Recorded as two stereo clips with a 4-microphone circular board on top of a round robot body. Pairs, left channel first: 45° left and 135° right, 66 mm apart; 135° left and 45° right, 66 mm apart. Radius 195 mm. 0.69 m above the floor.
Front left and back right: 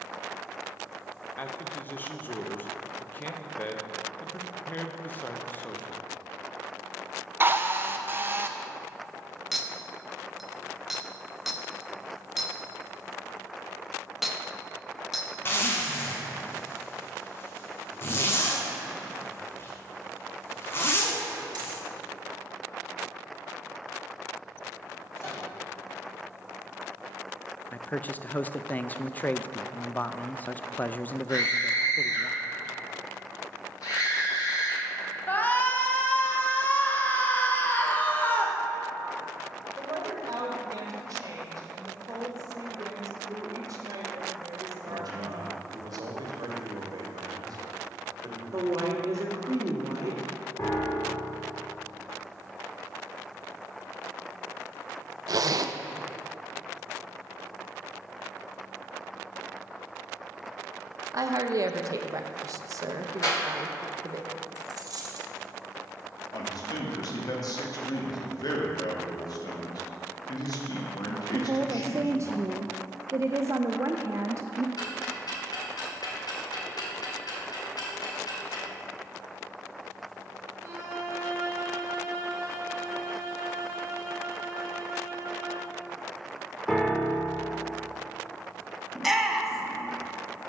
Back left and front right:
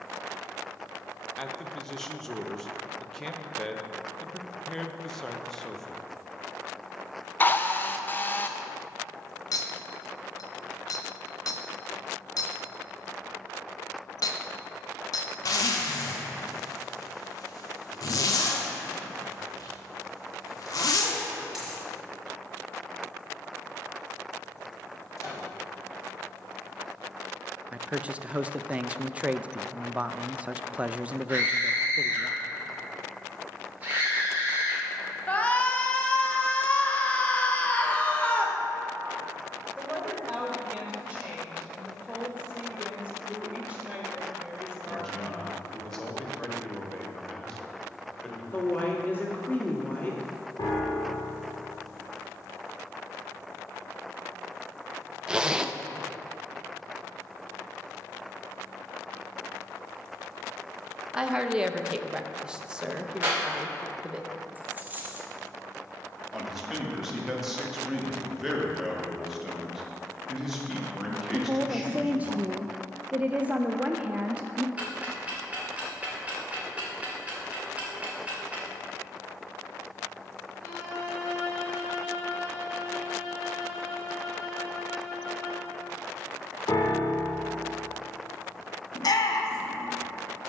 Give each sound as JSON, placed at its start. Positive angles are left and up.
{"t": 1.4, "sound": "a man speaking", "azimuth_deg": 55, "distance_m": 0.8}
{"t": 7.4, "sound": "a drill", "azimuth_deg": -175, "distance_m": 0.7}
{"t": 9.5, "sound": "a clink", "azimuth_deg": 140, "distance_m": 0.9}
{"t": 15.4, "sound": "a zipper", "azimuth_deg": 100, "distance_m": 0.8}
{"t": 21.5, "sound": "a dropped coin", "azimuth_deg": -135, "distance_m": 1.4}
{"t": 25.2, "sound": "a microwave", "azimuth_deg": 100, "distance_m": 2.0}
{"t": 27.7, "sound": "a man speaking", "azimuth_deg": 10, "distance_m": 0.5}
{"t": 31.3, "sound": "a scream", "azimuth_deg": 20, "distance_m": 3.0}
{"t": 35.3, "sound": "a shout", "azimuth_deg": 85, "distance_m": 1.1}
{"t": 39.8, "sound": "a woman speaking", "azimuth_deg": -120, "distance_m": 1.3}
{"t": 44.9, "sound": "a man speaking", "azimuth_deg": -145, "distance_m": 1.5}
{"t": 48.5, "sound": "a woman speaking", "azimuth_deg": -165, "distance_m": 1.7}
{"t": 50.6, "sound": "a piano", "azimuth_deg": 100, "distance_m": 0.7}
{"t": 55.3, "sound": "a zipper", "azimuth_deg": -125, "distance_m": 0.5}
{"t": 61.1, "sound": "a woman speaking", "azimuth_deg": -120, "distance_m": 0.7}
{"t": 63.2, "sound": "a clap", "azimuth_deg": 15, "distance_m": 2.5}
{"t": 64.5, "sound": "a dropped coin", "azimuth_deg": -110, "distance_m": 0.8}
{"t": 66.3, "sound": "a man speaking", "azimuth_deg": 40, "distance_m": 1.5}
{"t": 71.3, "sound": "a woman speaking", "azimuth_deg": -110, "distance_m": 0.6}
{"t": 74.8, "sound": "ticking", "azimuth_deg": 25, "distance_m": 1.5}
{"t": 80.6, "sound": "a violin", "azimuth_deg": 170, "distance_m": 0.5}
{"t": 86.7, "sound": "a piano", "azimuth_deg": 130, "distance_m": 1.2}
{"t": 89.0, "sound": "a shout", "azimuth_deg": 140, "distance_m": 1.2}